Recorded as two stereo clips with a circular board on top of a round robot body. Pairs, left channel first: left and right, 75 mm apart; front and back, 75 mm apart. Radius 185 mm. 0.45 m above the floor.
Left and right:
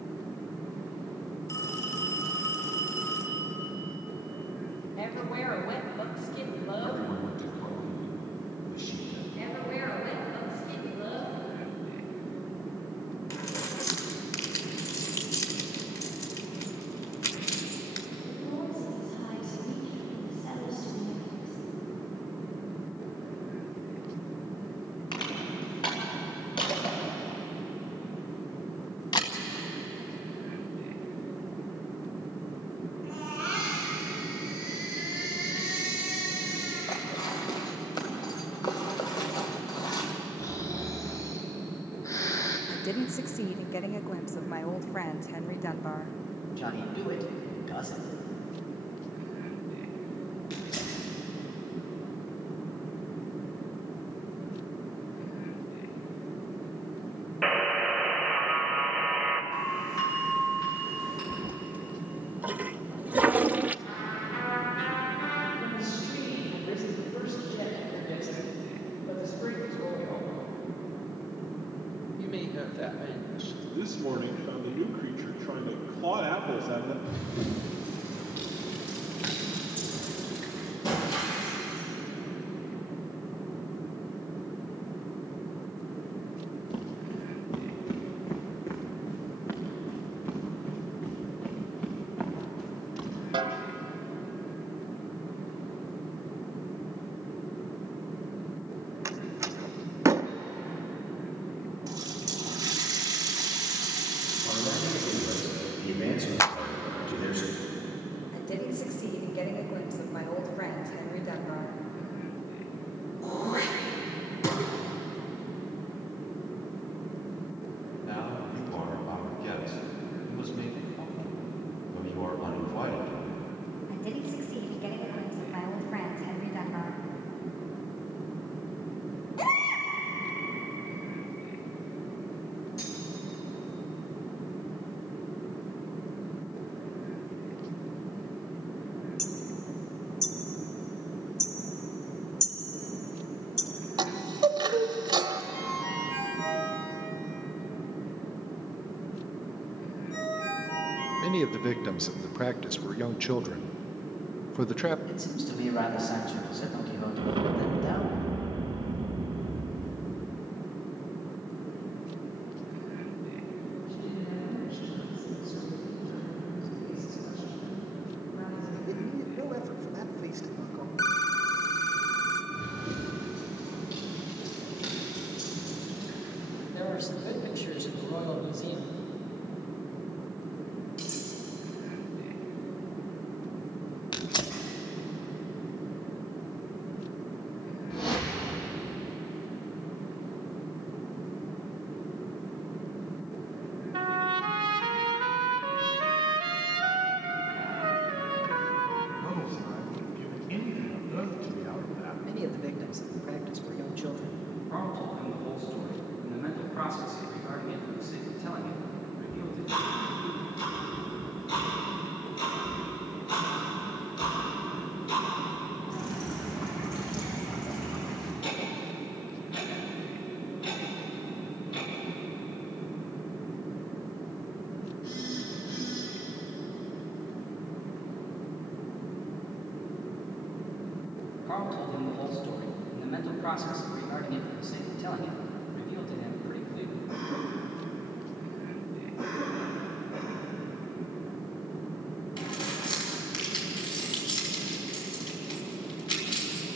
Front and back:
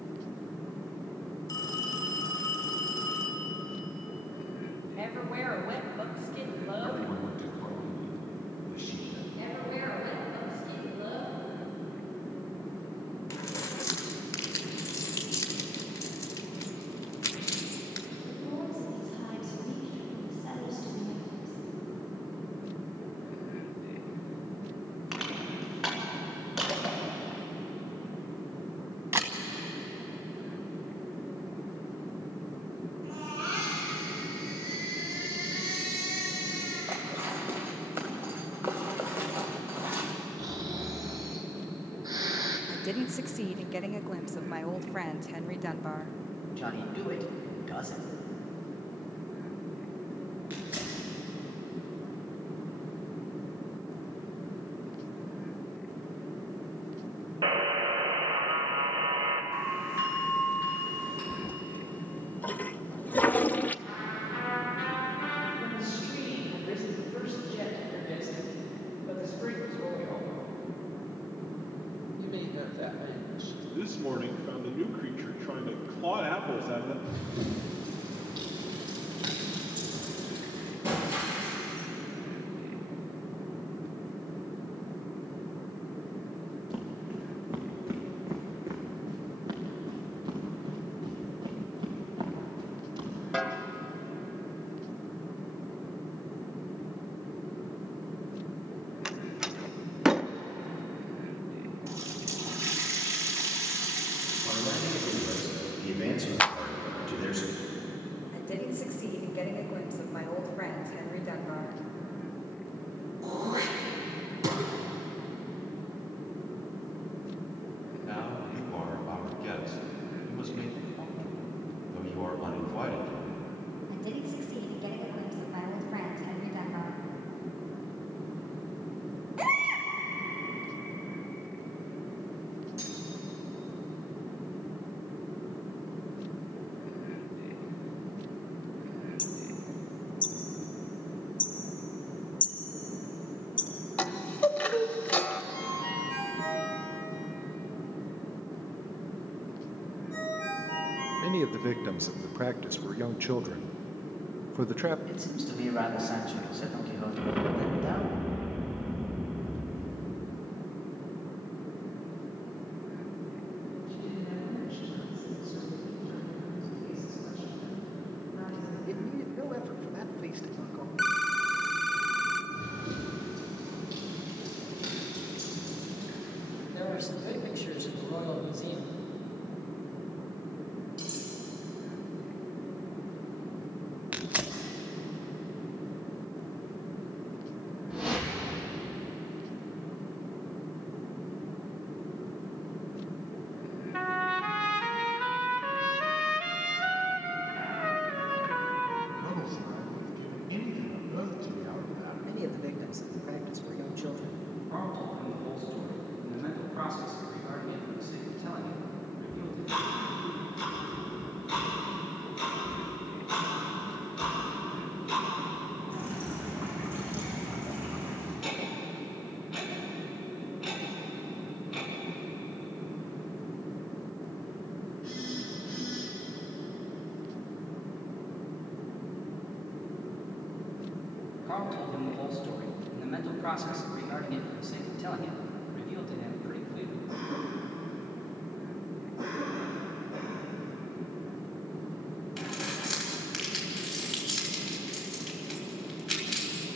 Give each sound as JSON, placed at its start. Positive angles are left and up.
{"t": 1.5, "sound": "a phone ringing", "azimuth_deg": 45, "distance_m": 2.5}
{"t": 5.0, "sound": "a woman speaking", "azimuth_deg": 115, "distance_m": 3.5}
{"t": 6.8, "sound": "a man speaking", "azimuth_deg": 60, "distance_m": 6.5}
{"t": 9.3, "sound": "a woman speaking", "azimuth_deg": 145, "distance_m": 9.0}
{"t": 13.3, "sound": "keys jangling", "azimuth_deg": 50, "distance_m": 1.7}
{"t": 18.3, "sound": "a woman speaking", "azimuth_deg": 90, "distance_m": 4.0}
{"t": 25.1, "sound": "crushing", "azimuth_deg": 95, "distance_m": 3.0}
{"t": 29.1, "sound": "a camera shutter", "azimuth_deg": 120, "distance_m": 0.9}
{"t": 33.0, "sound": "a baby crying", "azimuth_deg": 135, "distance_m": 7.0}
{"t": 36.9, "sound": "dishes clattering", "azimuth_deg": 120, "distance_m": 2.0}
{"t": 40.4, "sound": "snoring", "azimuth_deg": 140, "distance_m": 1.3}
{"t": 42.7, "sound": "a woman speaking", "azimuth_deg": 90, "distance_m": 0.8}
{"t": 46.6, "sound": "a man speaking", "azimuth_deg": 75, "distance_m": 3.5}
{"t": 50.5, "sound": "tearing paper", "azimuth_deg": 115, "distance_m": 5.0}
{"t": 57.4, "sound": "a buzzer", "azimuth_deg": 175, "distance_m": 1.3}
{"t": 59.5, "sound": "a doorbell", "azimuth_deg": 125, "distance_m": 7.5}
{"t": 61.3, "sound": "a toilet flushing", "azimuth_deg": -45, "distance_m": 0.6}
{"t": 63.9, "sound": "a trumpet", "azimuth_deg": 115, "distance_m": 9.5}
{"t": 65.6, "sound": "a woman speaking", "azimuth_deg": 80, "distance_m": 10.0}
{"t": 72.2, "sound": "a woman speaking", "azimuth_deg": 175, "distance_m": 3.5}
{"t": 73.7, "sound": "a man speaking", "azimuth_deg": -125, "distance_m": 1.7}
{"t": 77.0, "sound": "running footsteps", "azimuth_deg": 135, "distance_m": 5.5}
{"t": 80.8, "sound": "breaking glass", "azimuth_deg": 125, "distance_m": 6.5}
{"t": 86.7, "sound": "footsteps", "azimuth_deg": 100, "distance_m": 2.0}
{"t": 93.3, "sound": "a snare drum", "azimuth_deg": -95, "distance_m": 1.5}
{"t": 99.0, "sound": "a door slam", "azimuth_deg": -100, "distance_m": 1.0}
{"t": 101.9, "sound": "a running tap", "azimuth_deg": -130, "distance_m": 2.0}
{"t": 104.4, "sound": "a man speaking", "azimuth_deg": 85, "distance_m": 8.0}
{"t": 106.4, "sound": "a clap", "azimuth_deg": 65, "distance_m": 0.7}
{"t": 108.3, "sound": "a woman speaking", "azimuth_deg": 65, "distance_m": 3.0}
{"t": 113.2, "sound": "throat clearing", "azimuth_deg": 140, "distance_m": 4.0}
{"t": 118.0, "sound": "a man speaking", "azimuth_deg": 75, "distance_m": 4.5}
{"t": 123.9, "sound": "a woman speaking", "azimuth_deg": 155, "distance_m": 4.0}
{"t": 129.4, "sound": "a baby crying", "azimuth_deg": 105, "distance_m": 2.5}
{"t": 132.8, "sound": "cutlery clinking", "azimuth_deg": 130, "distance_m": 5.5}
{"t": 139.2, "sound": "hammering", "azimuth_deg": 10, "distance_m": 1.0}
{"t": 144.0, "sound": "a chime", "azimuth_deg": -75, "distance_m": 1.0}
{"t": 145.5, "sound": "a ringtone", "azimuth_deg": 65, "distance_m": 9.0}
{"t": 151.2, "sound": "a man speaking", "azimuth_deg": 160, "distance_m": 0.9}
{"t": 155.1, "sound": "a man speaking", "azimuth_deg": 105, "distance_m": 3.5}
{"t": 157.2, "sound": "an explosion", "azimuth_deg": -105, "distance_m": 1.9}
{"t": 163.9, "sound": "a woman speaking", "azimuth_deg": 80, "distance_m": 6.5}
{"t": 168.9, "sound": "a man speaking", "azimuth_deg": -110, "distance_m": 1.8}
{"t": 171.0, "sound": "a phone ringing", "azimuth_deg": 90, "distance_m": 1.0}
{"t": 172.5, "sound": "running footsteps", "azimuth_deg": 140, "distance_m": 6.0}
{"t": 176.7, "sound": "a man speaking", "azimuth_deg": 55, "distance_m": 3.0}
{"t": 181.0, "sound": "cutlery clinking", "azimuth_deg": 165, "distance_m": 7.5}
{"t": 184.1, "sound": "tearing paper", "azimuth_deg": 110, "distance_m": 0.9}
{"t": 187.9, "sound": "a whoosh", "azimuth_deg": 100, "distance_m": 5.5}
{"t": 193.9, "sound": "a trumpet", "azimuth_deg": -100, "distance_m": 0.8}
{"t": 199.2, "sound": "a man speaking", "azimuth_deg": 160, "distance_m": 4.0}
{"t": 202.2, "sound": "a man speaking", "azimuth_deg": -150, "distance_m": 1.7}
{"t": 204.7, "sound": "a man speaking", "azimuth_deg": 145, "distance_m": 7.5}
{"t": 209.3, "sound": "ticking", "azimuth_deg": 75, "distance_m": 8.0}
{"t": 215.9, "sound": "dripping", "azimuth_deg": 115, "distance_m": 5.0}
{"t": 218.4, "sound": "ticking", "azimuth_deg": 90, "distance_m": 5.5}
{"t": 225.0, "sound": "a phone buzzing", "azimuth_deg": 75, "distance_m": 8.0}
{"t": 231.5, "sound": "a man speaking", "azimuth_deg": 80, "distance_m": 4.5}
{"t": 237.1, "sound": "a cough", "azimuth_deg": 135, "distance_m": 4.0}
{"t": 242.4, "sound": "keys jangling", "azimuth_deg": 90, "distance_m": 3.5}